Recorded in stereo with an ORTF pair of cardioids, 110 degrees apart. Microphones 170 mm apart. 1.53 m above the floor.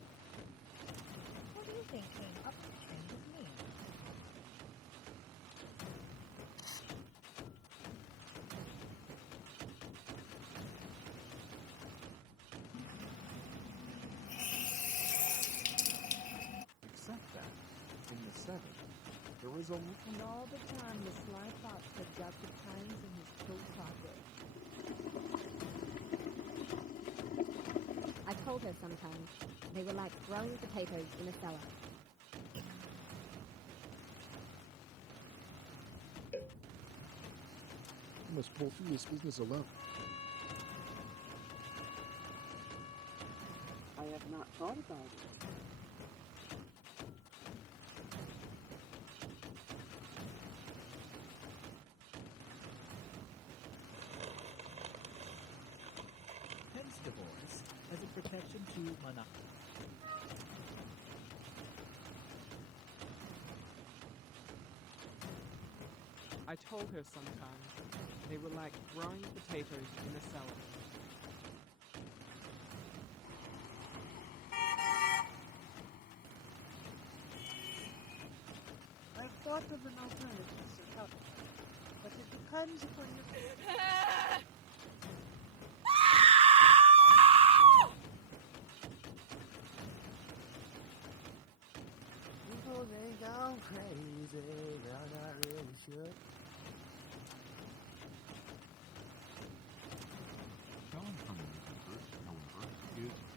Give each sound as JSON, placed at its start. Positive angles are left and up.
{"t": 1.5, "sound": "a woman speaking", "azimuth_deg": 50}
{"t": 6.6, "sound": "tape being pulled", "azimuth_deg": 20}
{"t": 12.7, "sound": "a running tap", "azimuth_deg": 50}
{"t": 16.8, "sound": "a man speaking", "azimuth_deg": -20}
{"t": 20.1, "sound": "a woman speaking", "azimuth_deg": 15}
{"t": 24.4, "sound": "boiling", "azimuth_deg": 55}
{"t": 28.3, "sound": "a woman speaking", "azimuth_deg": -20}
{"t": 32.5, "sound": "a clunk", "azimuth_deg": -50}
{"t": 36.3, "sound": "a cowbell", "azimuth_deg": 10}
{"t": 38.3, "sound": "a man speaking", "azimuth_deg": -65}
{"t": 39.7, "sound": "a trumpet", "azimuth_deg": 40}
{"t": 44.0, "sound": "a woman speaking", "azimuth_deg": -15}
{"t": 53.9, "sound": "crumpling", "azimuth_deg": -40}
{"t": 56.7, "sound": "a man speaking", "azimuth_deg": 40}
{"t": 58.2, "sound": "a thud", "azimuth_deg": 30}
{"t": 60.0, "sound": "a flute", "azimuth_deg": -30}
{"t": 66.5, "sound": "a woman speaking", "azimuth_deg": 5}
{"t": 73.2, "sound": "a car horn", "azimuth_deg": 60}
{"t": 79.2, "sound": "a woman speaking", "azimuth_deg": 20}
{"t": 83.3, "sound": "a gasp", "azimuth_deg": -70}
{"t": 85.8, "sound": "a scream", "azimuth_deg": -35}
{"t": 92.5, "sound": "singing", "azimuth_deg": 25}
{"t": 95.1, "sound": "a crack", "azimuth_deg": 70}
{"t": 100.9, "sound": "a man speaking", "azimuth_deg": 5}